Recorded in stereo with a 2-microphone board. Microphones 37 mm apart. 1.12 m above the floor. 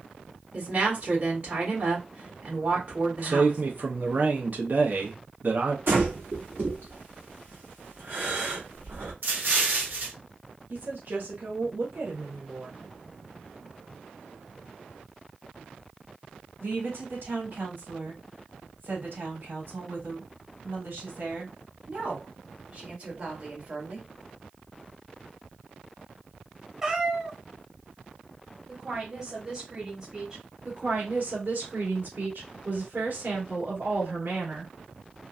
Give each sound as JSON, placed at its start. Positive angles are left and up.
{"t": 0.5, "sound": "a woman speaking", "side_deg": -45, "distance_m": 1.8}
{"t": 3.2, "sound": "a man speaking", "side_deg": -50, "distance_m": 1.0}
{"t": 5.9, "sound": "breathing", "side_deg": -80, "distance_m": 1.9}
{"t": 9.2, "sound": "an explosion", "side_deg": -80, "distance_m": 1.9}
{"t": 10.7, "sound": "a woman speaking", "side_deg": -70, "distance_m": 1.3}
{"t": 16.6, "sound": "a woman speaking", "side_deg": -80, "distance_m": 2.5}
{"t": 21.9, "sound": "a woman speaking", "side_deg": -40, "distance_m": 1.8}
{"t": 26.8, "sound": "a cat meowing", "side_deg": -10, "distance_m": 0.8}
{"t": 28.7, "sound": "a woman speaking", "side_deg": -15, "distance_m": 1.3}
{"t": 30.6, "sound": "a woman speaking", "side_deg": -60, "distance_m": 2.5}